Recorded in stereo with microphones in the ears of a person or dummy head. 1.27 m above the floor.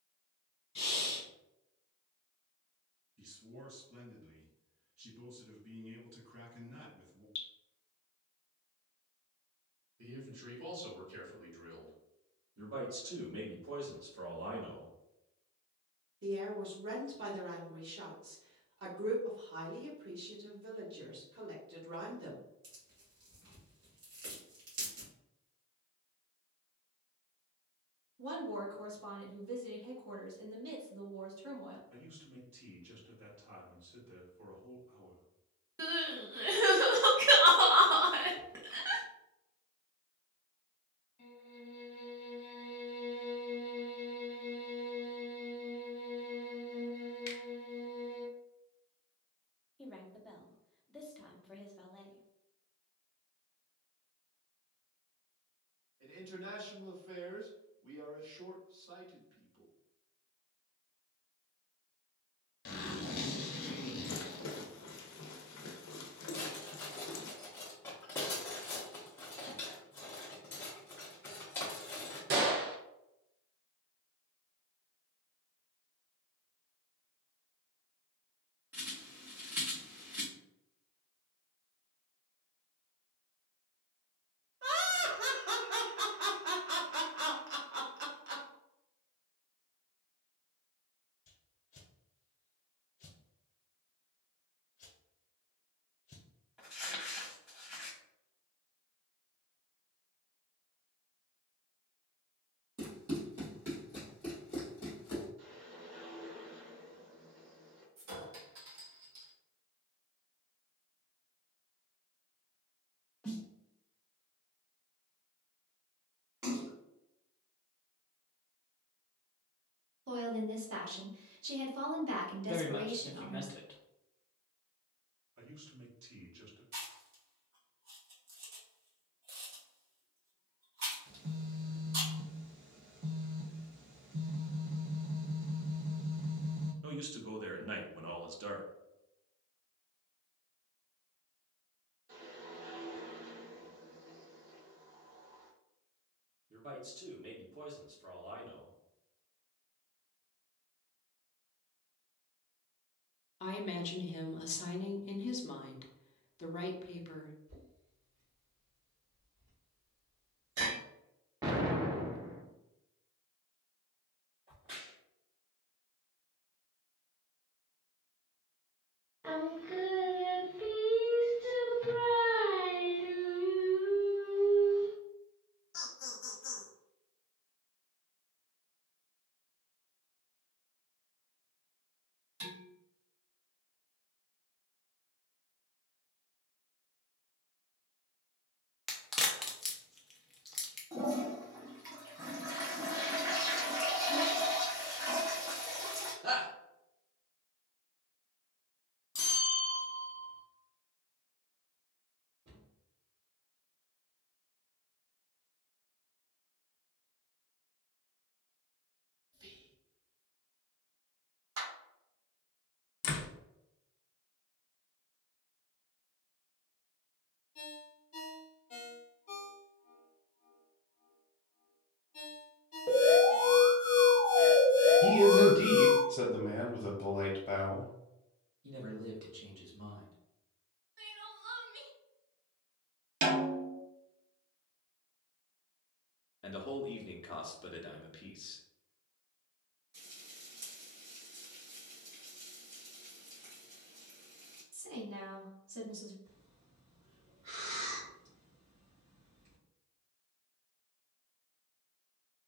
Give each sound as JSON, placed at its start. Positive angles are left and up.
{"t": 0.8, "sound": "breathing", "side_deg": 30, "distance_m": 1.3}
{"t": 3.2, "sound": "a man speaking", "side_deg": -65, "distance_m": 2.0}
{"t": 7.3, "sound": "dripping", "side_deg": 60, "distance_m": 0.8}
{"t": 10.0, "sound": "a man speaking", "side_deg": -75, "distance_m": 1.5}
{"t": 12.6, "sound": "a man speaking", "side_deg": -80, "distance_m": 1.6}
{"t": 16.2, "sound": "a woman speaking", "side_deg": -65, "distance_m": 1.2}
{"t": 22.6, "sound": "tearing paper", "side_deg": -75, "distance_m": 1.8}
{"t": 28.2, "sound": "a woman speaking", "side_deg": -90, "distance_m": 1.3}
{"t": 31.9, "sound": "a man speaking", "side_deg": -70, "distance_m": 1.8}
{"t": 35.8, "sound": "crying", "side_deg": -15, "distance_m": 0.5}
{"t": 41.2, "sound": "a violin", "side_deg": 35, "distance_m": 1.2}
{"t": 47.3, "sound": "a finger snap", "side_deg": 45, "distance_m": 0.9}
{"t": 49.8, "sound": "a woman speaking", "side_deg": 0, "distance_m": 0.8}
{"t": 56.0, "sound": "a man speaking", "side_deg": -85, "distance_m": 1.7}
{"t": 62.6, "sound": "a zipper", "side_deg": 45, "distance_m": 0.9}
{"t": 64.0, "sound": "a rattle", "side_deg": 80, "distance_m": 0.6}
{"t": 66.3, "sound": "a drawer", "side_deg": 10, "distance_m": 0.8}
{"t": 72.3, "sound": "a gunshot", "side_deg": -60, "distance_m": 0.7}
{"t": 78.7, "sound": "a bird", "side_deg": -10, "distance_m": 0.9}
{"t": 84.6, "sound": "laughter", "side_deg": -60, "distance_m": 1.1}
{"t": 91.3, "sound": "a whoosh", "side_deg": 40, "distance_m": 1.0}
{"t": 96.6, "sound": "crumpling", "side_deg": 0, "distance_m": 1.1}
{"t": 102.8, "sound": "running footsteps", "side_deg": -25, "distance_m": 1.7}
{"t": 105.4, "sound": "a whoosh", "side_deg": -70, "distance_m": 1.7}
{"t": 108.0, "sound": "a clink", "side_deg": -70, "distance_m": 1.3}
{"t": 113.2, "sound": "a snare drum", "side_deg": 10, "distance_m": 0.7}
{"t": 116.4, "sound": "a splash", "side_deg": -20, "distance_m": 1.2}
{"t": 120.1, "sound": "a woman speaking", "side_deg": -80, "distance_m": 1.3}
{"t": 122.5, "sound": "a woman speaking", "side_deg": 15, "distance_m": 0.5}
{"t": 125.4, "sound": "a man speaking", "side_deg": -70, "distance_m": 1.2}
{"t": 126.7, "sound": "chewing", "side_deg": -60, "distance_m": 1.4}
{"t": 131.1, "sound": "a phone buzzing", "side_deg": -55, "distance_m": 0.6}
{"t": 136.8, "sound": "a man speaking", "side_deg": -75, "distance_m": 0.7}
{"t": 142.1, "sound": "a whoosh", "side_deg": -50, "distance_m": 1.0}
{"t": 146.5, "sound": "a man speaking", "side_deg": -35, "distance_m": 0.9}
{"t": 153.4, "sound": "a woman speaking", "side_deg": 35, "distance_m": 0.7}
{"t": 157.5, "sound": "knocking", "side_deg": -70, "distance_m": 1.5}
{"t": 161.4, "sound": "an explosion", "side_deg": -25, "distance_m": 0.7}
{"t": 164.5, "sound": "a crack", "side_deg": -30, "distance_m": 1.1}
{"t": 169.2, "sound": "singing", "side_deg": -15, "distance_m": 0.5}
{"t": 175.7, "sound": "laughter", "side_deg": 65, "distance_m": 0.8}
{"t": 182.4, "sound": "dishes clattering", "side_deg": -60, "distance_m": 1.7}
{"t": 188.9, "sound": "a crack", "side_deg": 0, "distance_m": 0.5}
{"t": 190.9, "sound": "a toilet flushing", "side_deg": -15, "distance_m": 0.7}
{"t": 196.2, "sound": "a shout", "side_deg": -45, "distance_m": 0.7}
{"t": 199.2, "sound": "a bell", "side_deg": 15, "distance_m": 0.6}
{"t": 202.4, "sound": "a cupboard door", "side_deg": -65, "distance_m": 1.5}
{"t": 209.3, "sound": "whispering", "side_deg": -25, "distance_m": 1.0}
{"t": 211.6, "sound": "a clap", "side_deg": -75, "distance_m": 1.4}
{"t": 213.0, "sound": "a door slam", "side_deg": 45, "distance_m": 0.6}
{"t": 217.6, "sound": "a ringtone", "side_deg": 40, "distance_m": 0.8}
{"t": 222.9, "sound": "an alarm", "side_deg": 35, "distance_m": 0.6}
{"t": 225.0, "sound": "a man speaking", "side_deg": 25, "distance_m": 1.2}
{"t": 228.6, "sound": "a man speaking", "side_deg": -75, "distance_m": 1.7}
{"t": 231.0, "sound": "crying", "side_deg": -55, "distance_m": 1.4}
{"t": 233.2, "sound": "a snare drum", "side_deg": -45, "distance_m": 0.9}
{"t": 236.4, "sound": "a man speaking", "side_deg": 25, "distance_m": 0.7}
{"t": 239.9, "sound": "frying", "side_deg": -60, "distance_m": 1.9}
{"t": 244.7, "sound": "a woman speaking", "side_deg": -85, "distance_m": 1.9}
{"t": 246.2, "sound": "breathing", "side_deg": -40, "distance_m": 1.5}